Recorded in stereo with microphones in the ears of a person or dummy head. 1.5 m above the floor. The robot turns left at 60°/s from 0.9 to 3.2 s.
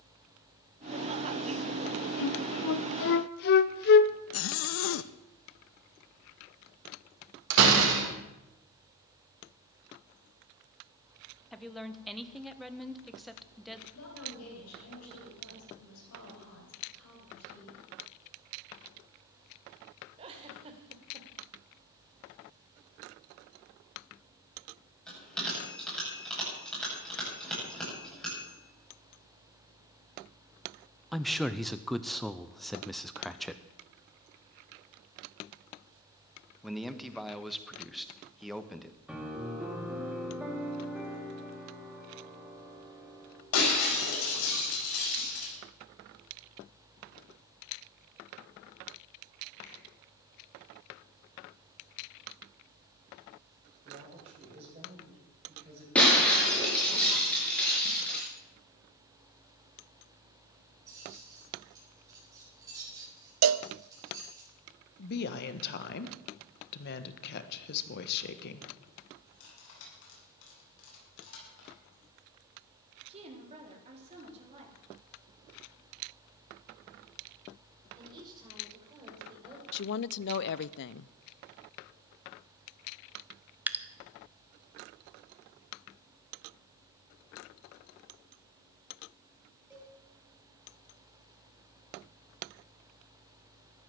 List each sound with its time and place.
2.2 s a flute: 60° left (ahead or behind), 0.8 m; by 4.1 s 55° left (ahead or behind), 0.8 m
4.3 s a zipper: 75° left (ahead or behind), 0.7 m
7.5 s a door slam: 70° right (ahead or behind), 4 m
11.5 s a woman speaking: centre (ahead or behind), 1.2 m
13.9 s a woman speaking: 90° left, 9.5 m
20.2 s a giggle: 30° right (ahead or behind), 1.6 m
25.1 s a bell: 10° left (ahead or behind), 9 m
31.1 s a man speaking: centre (ahead or behind), 0.6 m
36.6 s a man speaking: centre (ahead or behind), 1.0 m
39.1 s a piano: 10° right (ahead or behind), 3 m
43.5 s breaking glass: 85° left, 7.5 m
49.6 s a finger snap: 55° left (ahead or behind), 4 m
53.9 s a woman speaking: 35° right (ahead or behind), 8.5 m
56.0 s breaking glass: 10° left (ahead or behind), 5.5 m
60.9 s keys jangling: 20° right (ahead or behind), 8 m
63.4 s a cowbell: 80° right, 0.6 m
65.0 s a woman speaking: 55° left (ahead or behind), 1.3 m
69.4 s cutlery clinking: 75° left (ahead or behind), 6.5 m
73.1 s a woman speaking: 35° right (ahead or behind), 3.5 m
78.0 s a woman speaking: 25° right (ahead or behind), 5.5 m
79.7 s a woman speaking: 60° left (ahead or behind), 0.6 m
83.7 s dripping: 10° right (ahead or behind), 0.6 m
89.7 s a cowbell: 10° right (ahead or behind), 9 m